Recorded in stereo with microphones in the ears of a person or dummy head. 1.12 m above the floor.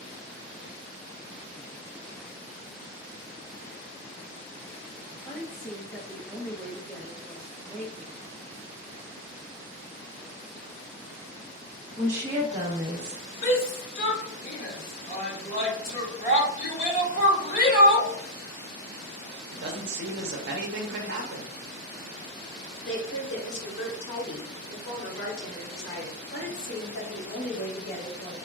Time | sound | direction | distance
5.2 | a woman speaking | 10° left (ahead or behind) | 0.7 m
12.0 | a woman speaking | 10° right (ahead or behind) | 1.0 m
13.4 | a shout | 50° left (ahead or behind) | 1.7 m
19.5 | a man speaking | 60° right (ahead or behind) | 0.8 m
22.8 | a woman speaking | 55° left (ahead or behind) | 1.4 m
26.3 | a woman speaking | 45° left (ahead or behind) | 1.8 m